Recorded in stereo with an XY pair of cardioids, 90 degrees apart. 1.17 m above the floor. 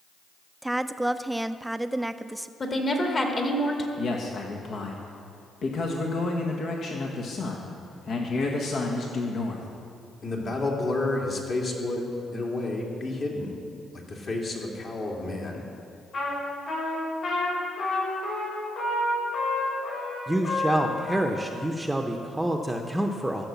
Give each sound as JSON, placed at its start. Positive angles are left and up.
{"t": 0.6, "sound": "a woman speaking", "azimuth_deg": -10, "distance_m": 0.5}
{"t": 2.6, "sound": "a woman speaking", "azimuth_deg": 35, "distance_m": 2.0}
{"t": 4.0, "sound": "a man speaking", "azimuth_deg": 65, "distance_m": 1.5}
{"t": 10.2, "sound": "a man speaking", "azimuth_deg": 45, "distance_m": 2.5}
{"t": 16.1, "sound": "a trumpet", "azimuth_deg": 60, "distance_m": 5.0}
{"t": 20.3, "sound": "a man speaking", "azimuth_deg": -10, "distance_m": 0.8}